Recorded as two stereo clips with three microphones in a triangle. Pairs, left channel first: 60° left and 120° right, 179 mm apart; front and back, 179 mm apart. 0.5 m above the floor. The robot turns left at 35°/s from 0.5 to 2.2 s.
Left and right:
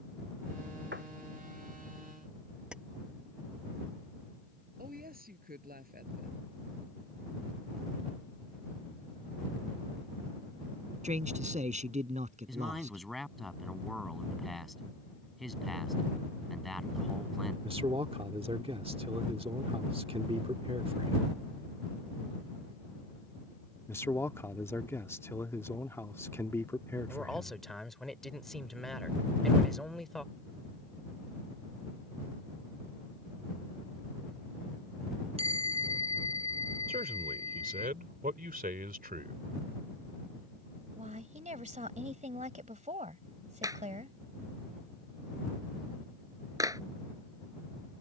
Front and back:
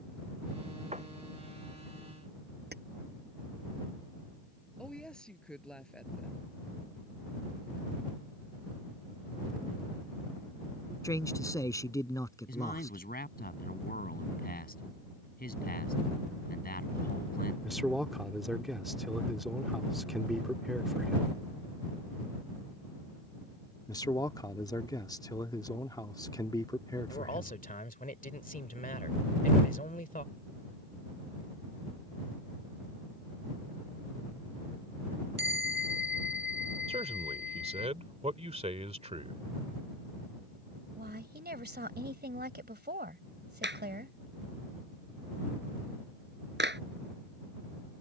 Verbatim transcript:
Oh yes, you could laugh at them. Strange to say, she did not get His lost. His mind was wrapped up in a whirl of the past. His past, and that of the whole planet. Mister Walcott is our guest till his own house can be prepared for him. Mister Walcott is our guest till his own house can be prepared for him. There were also times when it didn't seem to matter, and when his only thought... Certainly, he said. What you say is true. Why, he never saw anything like it before, said Clara.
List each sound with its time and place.
0.9 s a door slam: 130° right; by 1.1 s 135° right
2.7 s keys jangling: 155° left
4.8 s a woman speaking: 85° right
11.0 s a man speaking: 70° right
12.5 s a man speaking: 30° right
17.6 s a man speaking: 90° right
23.9 s a man speaking: 10° left
27.1 s a man speaking: 30° right
35.4 s a bell: 175° right
36.9 s a man speaking: 135° right
41.0 s a woman speaking: 165° right
43.6 s a clap: 170° left